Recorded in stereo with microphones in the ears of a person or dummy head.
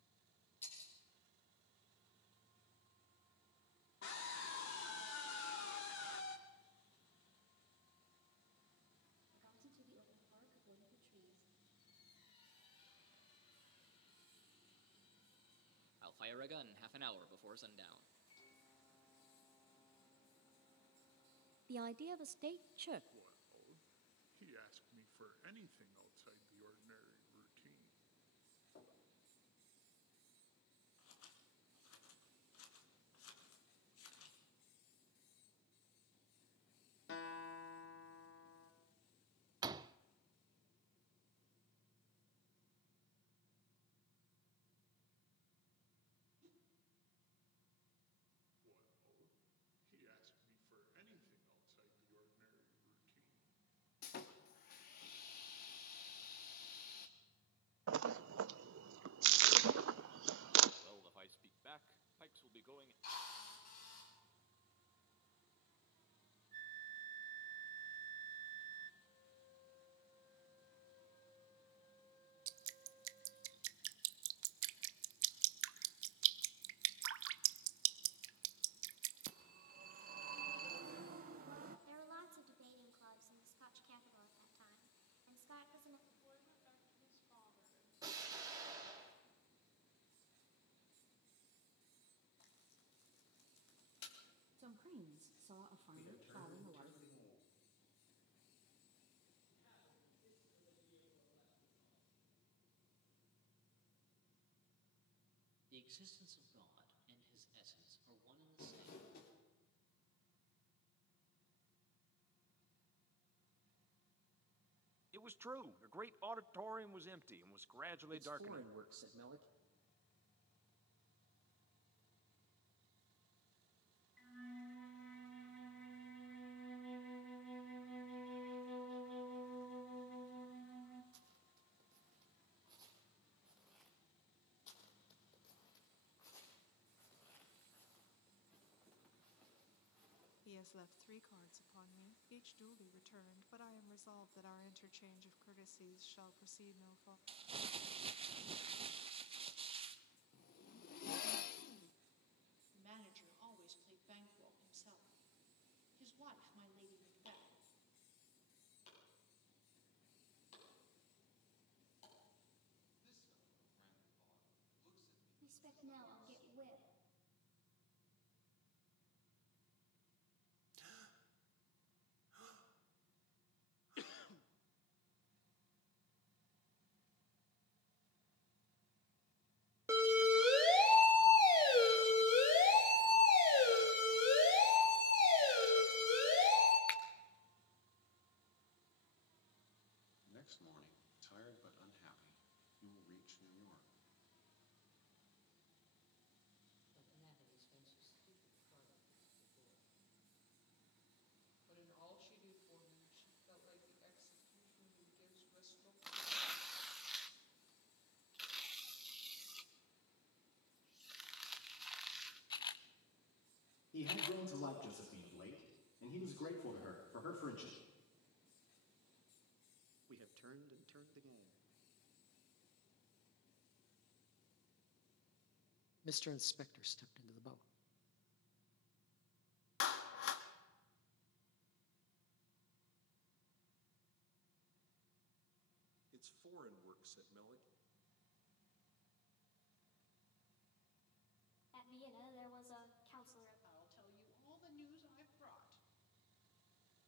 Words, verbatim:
Comes into the open park of one of the trees. I'll fire a gun half an hour before sundown. The idea of a state church. Well, he asked me for anything outside the ordinary routine. Well, he asked me for anything outside the ordinary routine. Well, if I speak back, Pikes will be going... in the Scotch capital at that time, and Scott was an employer after his father. Some cranes saw a farmer plowing a large... The existence of God and his essence are one and the same. It was true. The great auditorium was empty and was gradually it's darkening. It's work, said Melick. He has left three cards upon me, each duly returned, but I am resolved that our interchange of courtesies shall proceed no farther. The manager always played bankroll himself. His wife, my Lady Macbeth. This random thought looks at me. Respect now, I'll get whipped. Next morning, tired but unhappy, you will reach New York. But Annapolis makes a stupid product before. But in all she did for me, she felt like the executioner who gives restoration. He had grown to like Josephine of late, and he was grateful to her for her friendship. We have turned and turned again. Mister Inspector stepped into the boat. It's foreign work, said Melick. At Vienna, there was a counselor. I'll tell you all the news I've brought.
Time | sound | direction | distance
0.6 | breaking glass | 15° left (ahead or behind) | 7 m
4.0 | a scream | 65° left (ahead or behind) | 3.5 m
9.3 | a woman speaking | 50° right (ahead or behind) | 3.5 m
11.8 | a squeak | 35° left (ahead or behind) | 4.5 m
16.0 | a man speaking | 50° right (ahead or behind) | 0.6 m
18.3 | a microwave | 30° left (ahead or behind) | 4 m
21.7 | a woman speaking | 50° right (ahead or behind) | 0.5 m
23.1 | a man speaking | 70° right (ahead or behind) | 0.9 m
28.8 | knocking | 60° left (ahead or behind) | 3 m
31.0 | scissors | 85° left | 3 m
37.1 | a guitar | 75° left (ahead or behind) | 3 m
39.6 | a door slam | 20° right (ahead or behind) | 0.5 m
46.4 | a whoosh | 35° right (ahead or behind) | 4.5 m
48.6 | a man speaking | 55° right (ahead or behind) | 4 m
54.0 | sawing | 45° left (ahead or behind) | 1.2 m
57.9 | a splash | 65° right (ahead or behind) | 0.5 m
60.8 | a man speaking | 5° right (ahead or behind) | 0.9 m
63.0 | a drill | 55° left (ahead or behind) | 9 m
66.5 | a flute | 35° right (ahead or behind) | 0.8 m
69.0 | a flute | 45° left (ahead or behind) | 7 m
72.5 | dripping | 75° right (ahead or behind) | 0.7 m
79.3 | a phone ringing | 45° right (ahead or behind) | 1.3 m
81.9 | a woman speaking | 80° right | 2.5 m
86.1 | a woman speaking | 15° left (ahead or behind) | 5.5 m
88.0 | an explosion | 20° right (ahead or behind) | 4.5 m
92.4 | frying | 65° left (ahead or behind) | 3.5 m
94.6 | a woman speaking | 35° right (ahead or behind) | 1.1 m
95.9 | a man speaking | 65° left (ahead or behind) | 8.5 m
99.5 | a man speaking | 80° left | 9.5 m
105.7 | a man speaking | 50° right (ahead or behind) | 3 m
108.6 | crumpling | 60° left (ahead or behind) | 4.5 m
115.1 | a man speaking | 10° right (ahead or behind) | 0.5 m
118.1 | a man speaking | 75° right (ahead or behind) | 1.5 m
124.2 | a flute | 5° left (ahead or behind) | 3.5 m
131.1 | footsteps | 55° right (ahead or behind) | 3.5 m
134.7 | footsteps | 45° left (ahead or behind) | 3.5 m
140.4 | a woman speaking | 75° left (ahead or behind) | 0.7 m
147.3 | crumpling | 30° right (ahead or behind) | 0.7 m
150.3 | a zipper | 60° left (ahead or behind) | 0.9 m
152.7 | a woman speaking | 35° right (ahead or behind) | 4 m
157.2 | chopping | 45° left (ahead or behind) | 9.5 m
163.0 | a man speaking | 40° left (ahead or behind) | 8.5 m
165.4 | a woman speaking | 45° right (ahead or behind) | 3.5 m
170.7 | a gasp | 75° right (ahead or behind) | 2 m
174.0 | a cough | 70° left (ahead or behind) | 1.0 m
179.9 | a siren | 10° right (ahead or behind) | 3 m
186.9 | a finger snap | 10° left (ahead or behind) | 0.6 m
190.2 | a man speaking | 70° left (ahead or behind) | 2.5 m
196.9 | a man speaking | 35° left (ahead or behind) | 4 m
201.7 | a woman speaking | 40° left (ahead or behind) | 6 m
206.0 | tearing paper | centre (ahead or behind) | 1.0 m
212.5 | a camera shutter | 25° left (ahead or behind) | 0.6 m
213.9 | a man speaking | 65° left (ahead or behind) | 4 m
220.1 | a man speaking | 75° right (ahead or behind) | 1.2 m
226.0 | a man speaking | 60° left (ahead or behind) | 0.6 m
229.8 | a clap | 70° left (ahead or behind) | 1.5 m
236.1 | a man speaking | 65° right (ahead or behind) | 1.6 m
241.7 | a woman speaking | 25° left (ahead or behind) | 3 m
243.6 | a woman speaking | 55° left (ahead or behind) | 3.5 m